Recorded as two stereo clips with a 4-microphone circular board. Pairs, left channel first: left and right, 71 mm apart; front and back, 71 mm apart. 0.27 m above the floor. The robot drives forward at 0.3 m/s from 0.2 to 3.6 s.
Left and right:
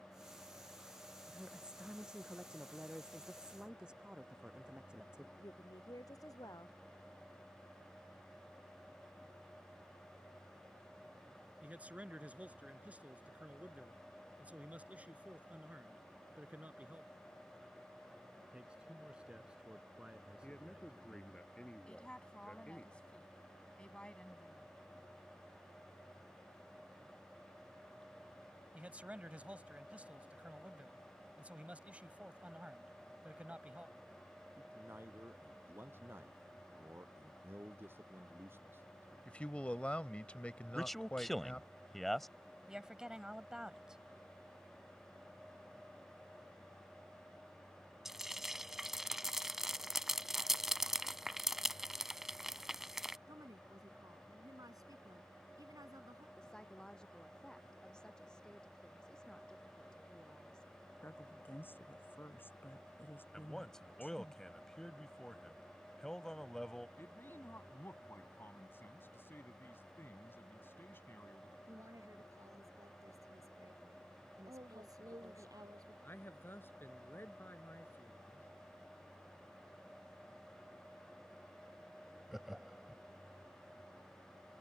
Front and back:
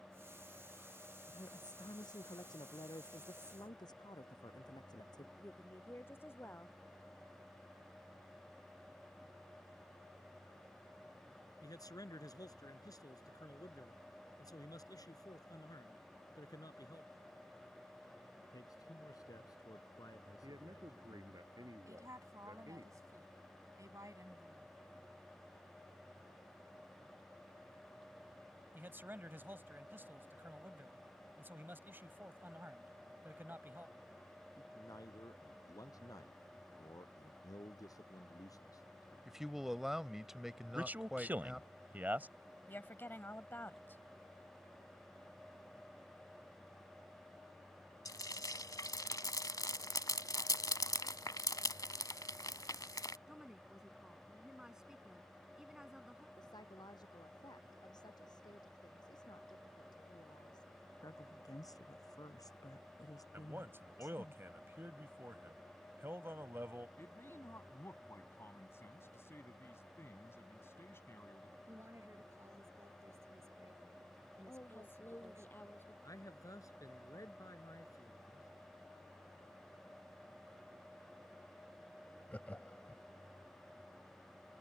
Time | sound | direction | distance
1.3 | a woman speaking | 10° right | ?
5.4 | a woman speaking | 55° left | ?
11.6 | a man speaking | 20° right | ?
18.5 | a man speaking | 15° right | ?
20.4 | a man speaking | 165° left | ?
21.9 | a woman speaking | 165° left | ?
28.7 | a man speaking | 145° right | ?
34.6 | a man speaking | 30° right | ?
39.2 | a man speaking | 110° left | ?
40.8 | a man speaking | 175° left | ?
42.7 | a woman speaking | 20° right | ?
48.0 | frying | 5° right | ?
53.3 | a woman speaking | 100° right | ?
56.4 | a woman speaking | 10° left | ?
61.0 | a woman speaking | 30° left | ?
63.3 | a man speaking | 165° left | ?
67.0 | a man speaking | 40° left | ?
71.7 | a woman speaking | 130° right | ?
74.5 | a woman speaking | 60° right | ?
76.0 | a man speaking | 35° left | ?
82.3 | laughter | 10° right | ?